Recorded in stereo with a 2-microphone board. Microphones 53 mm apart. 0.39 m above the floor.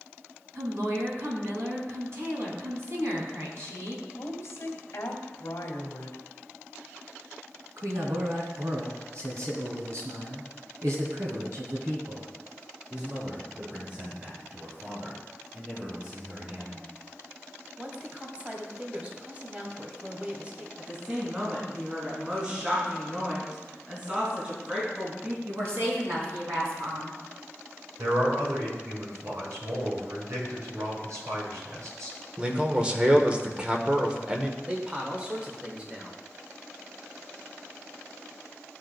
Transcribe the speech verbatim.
Come lawyer, come miller, come tailor, come singer, cried she. Homesick at Briarwood. Queen Aborat world, said Sybil with a smile, is the privilege of the people. His mother, the prince sent back to her father, and never will see her again. Once he caught sight of fingers crossing outward for a way of escape. At the same moment, he heard a most shocking noise, and saw such a frightful beast. You were safe enough, ye Rascon. There are other inhuman flies, moreover, addicted to robbing spiders' nests. Lincoln was hailed as the capper of any... They pot all sorts of things down.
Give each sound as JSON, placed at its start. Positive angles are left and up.
{"t": 0.6, "sound": "a woman speaking", "side_deg": -55, "distance_m": 3.0}
{"t": 4.2, "sound": "a woman speaking", "side_deg": 60, "distance_m": 2.0}
{"t": 7.8, "sound": "a man speaking", "side_deg": -60, "distance_m": 3.0}
{"t": 12.9, "sound": "a man speaking", "side_deg": -25, "distance_m": 5.0}
{"t": 17.8, "sound": "a woman speaking", "side_deg": -25, "distance_m": 1.9}
{"t": 20.8, "sound": "a woman speaking", "side_deg": -20, "distance_m": 3.5}
{"t": 25.4, "sound": "a woman speaking", "side_deg": -55, "distance_m": 4.5}
{"t": 28.0, "sound": "a man speaking", "side_deg": -65, "distance_m": 5.0}
{"t": 32.4, "sound": "a man speaking", "side_deg": -20, "distance_m": 1.1}
{"t": 34.7, "sound": "a man speaking", "side_deg": -20, "distance_m": 1.5}